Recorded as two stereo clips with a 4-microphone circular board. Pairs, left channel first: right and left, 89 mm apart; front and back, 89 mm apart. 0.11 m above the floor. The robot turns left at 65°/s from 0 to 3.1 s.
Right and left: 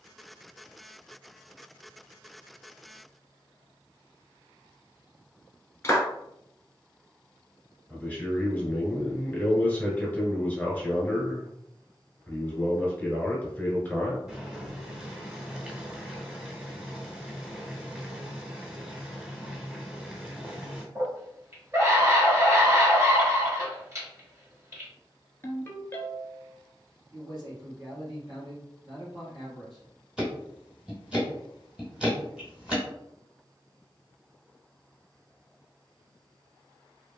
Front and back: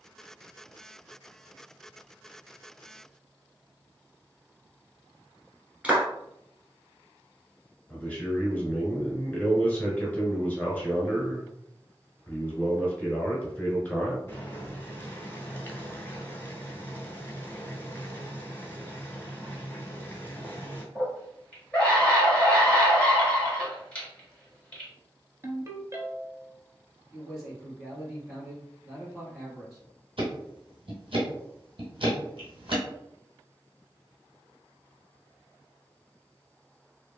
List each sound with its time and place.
5.8 s a clap: 120° right, 1.1 m
7.9 s a man speaking: 45° right, 1.1 m
14.3 s boiling: 30° left, 0.7 m
20.9 s a scream: 65° left, 1.7 m
25.4 s a ringtone: 145° right, 0.7 m
27.1 s a man speaking: 95° left, 1.8 m
30.2 s ticking: 170° left, 1.3 m